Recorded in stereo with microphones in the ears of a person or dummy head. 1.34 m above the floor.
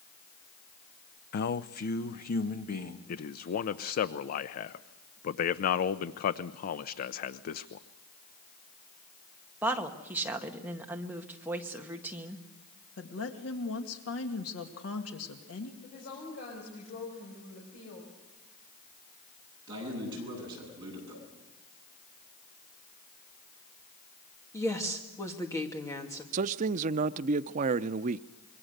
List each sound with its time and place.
1.3 s a man speaking: 50° left (ahead or behind), 0.6 m; by 3.0 s 45° left (ahead or behind), 1.8 m
3.1 s a man speaking: 50° left (ahead or behind), 0.6 m
9.6 s a woman speaking: 10° right (ahead or behind), 1.7 m
13.0 s a woman speaking: 75° left (ahead or behind), 2.5 m
15.8 s a woman speaking: 55° left (ahead or behind), 5.5 m
19.7 s a man speaking: 25° right (ahead or behind), 9.5 m
24.5 s a woman speaking: 15° left (ahead or behind), 2.5 m
26.3 s a man speaking: 45° right (ahead or behind), 0.5 m